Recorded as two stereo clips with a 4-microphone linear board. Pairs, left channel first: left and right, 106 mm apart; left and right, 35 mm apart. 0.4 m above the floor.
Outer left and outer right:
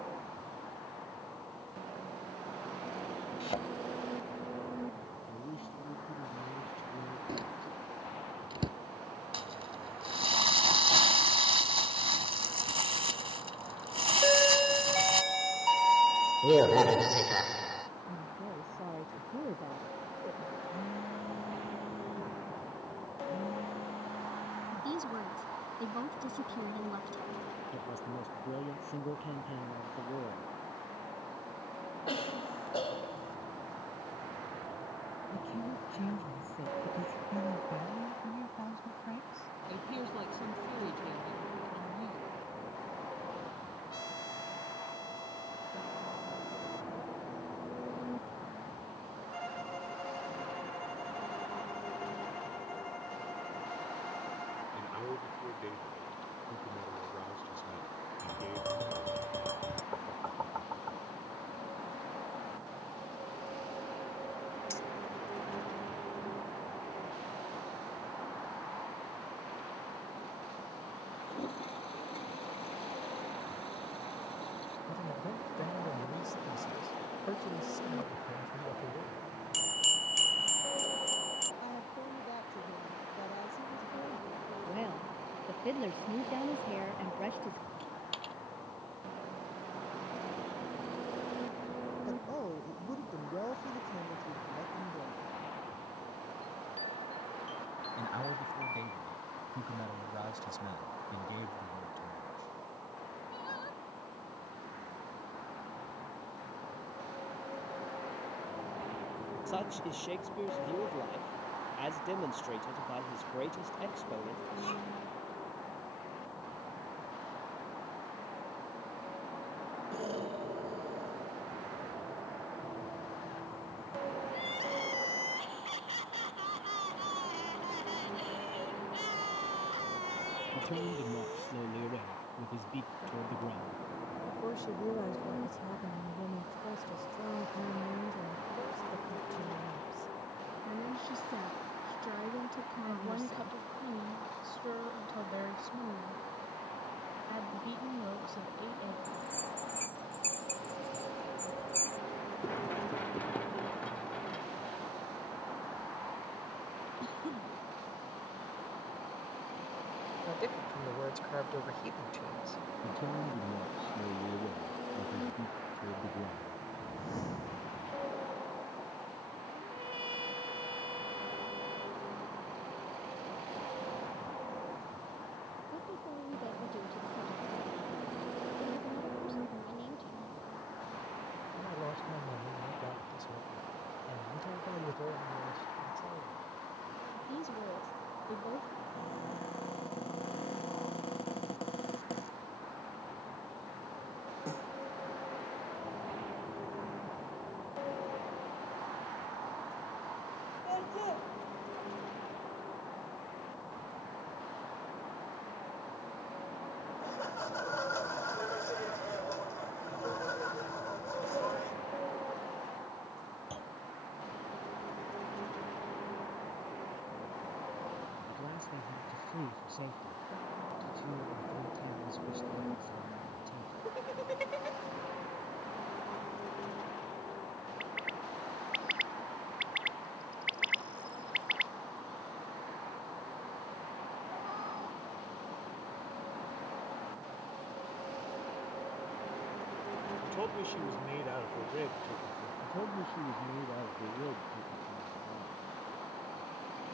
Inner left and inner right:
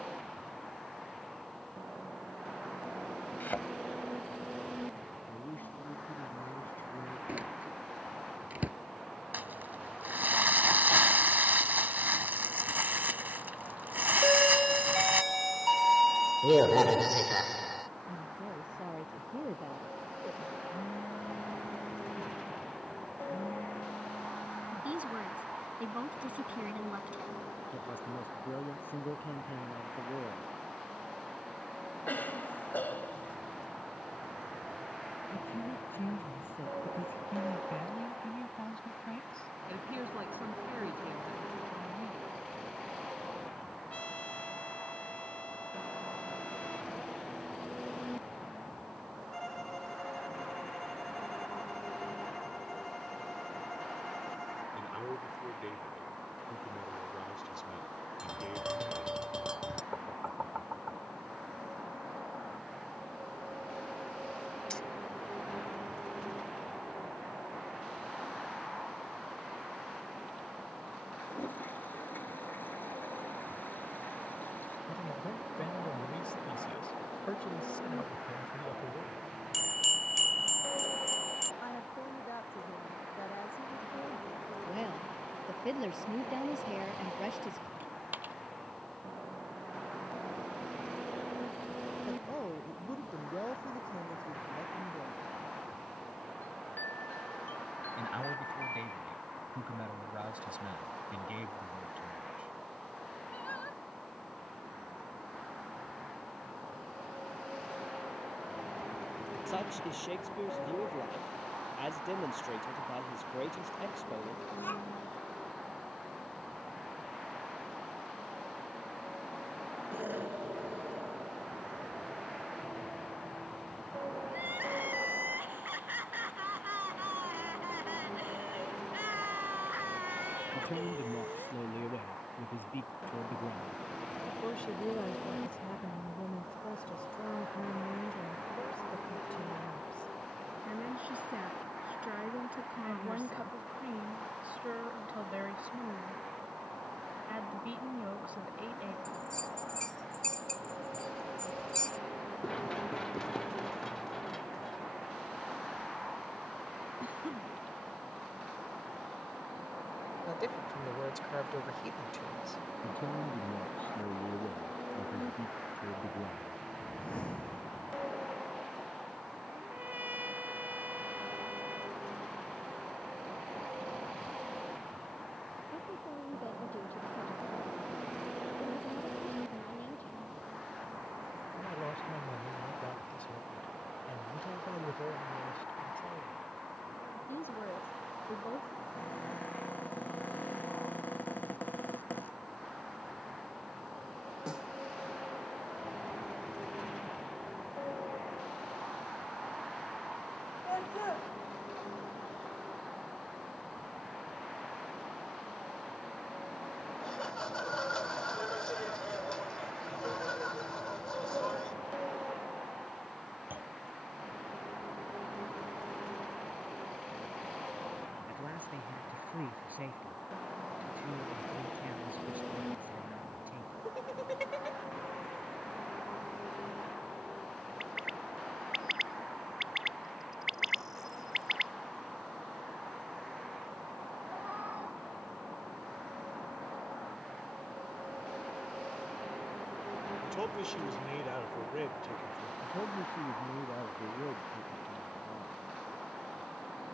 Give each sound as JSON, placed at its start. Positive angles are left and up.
{"t": 3.4, "sound": "a thud", "side_deg": 65}
{"t": 5.3, "sound": "a man speaking", "side_deg": 65}
{"t": 7.3, "sound": "a door slam", "side_deg": -45}
{"t": 9.3, "sound": "crumpling", "side_deg": -60}
{"t": 14.2, "sound": "a doorbell", "side_deg": -5}
{"t": 18.1, "sound": "a woman speaking", "side_deg": -25}
{"t": 20.6, "sound": "a phone buzzing", "side_deg": 70}
{"t": 24.7, "sound": "a woman speaking", "side_deg": -45}
{"t": 27.7, "sound": "a man speaking", "side_deg": 80}
{"t": 32.1, "sound": "a cough", "side_deg": 60}
{"t": 35.3, "sound": "a woman speaking", "side_deg": 75}
{"t": 37.3, "sound": "a woman speaking", "side_deg": 30}
{"t": 39.7, "sound": "a woman speaking", "side_deg": -55}
{"t": 43.9, "sound": "a trumpet", "side_deg": 40}
{"t": 49.3, "sound": "a violin", "side_deg": 10}
{"t": 54.7, "sound": "a man speaking", "side_deg": -15}
{"t": 58.2, "sound": "tapping", "side_deg": -20}
{"t": 59.9, "sound": "knocking", "side_deg": -25}
{"t": 64.7, "sound": "keys jangling", "side_deg": 25}
{"t": 71.2, "sound": "a toilet flushing", "side_deg": 65}
{"t": 74.9, "sound": "a man speaking", "side_deg": 35}
{"t": 79.5, "sound": "a bell", "side_deg": 0}
{"t": 81.6, "sound": "a woman speaking", "side_deg": 85}
{"t": 84.7, "sound": "a woman speaking", "side_deg": -15}
{"t": 87.8, "sound": "a dropped coin", "side_deg": -60}
{"t": 92.0, "sound": "a woman speaking", "side_deg": 30}
{"t": 96.4, "sound": "a chime", "side_deg": 75}
{"t": 98.0, "sound": "a man speaking", "side_deg": -40}
{"t": 103.3, "sound": "singing", "side_deg": 45}
{"t": 109.5, "sound": "a man speaking", "side_deg": 0}
{"t": 114.5, "sound": "a child speaking", "side_deg": 75}
{"t": 119.9, "sound": "an explosion", "side_deg": -65}
{"t": 124.3, "sound": "crying", "side_deg": -75}
{"t": 130.5, "sound": "a man speaking", "side_deg": 75}
{"t": 134.3, "sound": "a woman speaking", "side_deg": 40}
{"t": 140.7, "sound": "a woman speaking", "side_deg": -40}
{"t": 142.8, "sound": "a woman speaking", "side_deg": -45}
{"t": 149.1, "sound": "a bell", "side_deg": 20}
{"t": 152.4, "sound": "running footsteps", "side_deg": 25}
{"t": 157.0, "sound": "a cough", "side_deg": -50}
{"t": 160.3, "sound": "a man speaking", "side_deg": 10}
{"t": 162.8, "sound": "a man speaking", "side_deg": 45}
{"t": 166.8, "sound": "a whoosh", "side_deg": 35}
{"t": 169.5, "sound": "a trumpet", "side_deg": -55}
{"t": 175.7, "sound": "a woman speaking", "side_deg": 50}
{"t": 181.6, "sound": "a man speaking", "side_deg": 40}
{"t": 187.1, "sound": "a woman speaking", "side_deg": 85}
{"t": 188.8, "sound": "a cupboard door", "side_deg": 60}
{"t": 194.5, "sound": "a snare drum", "side_deg": -20}
{"t": 200.7, "sound": "a scream", "side_deg": 85}
{"t": 207.0, "sound": "laughter", "side_deg": 25}
{"t": 213.5, "sound": "a clunk", "side_deg": -65}
{"t": 218.3, "sound": "a man speaking", "side_deg": -50}
{"t": 223.8, "sound": "laughter", "side_deg": -5}
{"t": 227.8, "sound": "a bird", "side_deg": -15}
{"t": 234.2, "sound": "a cat meowing", "side_deg": -50}
{"t": 240.2, "sound": "a man speaking", "side_deg": -15}
{"t": 242.6, "sound": "a man speaking", "side_deg": 55}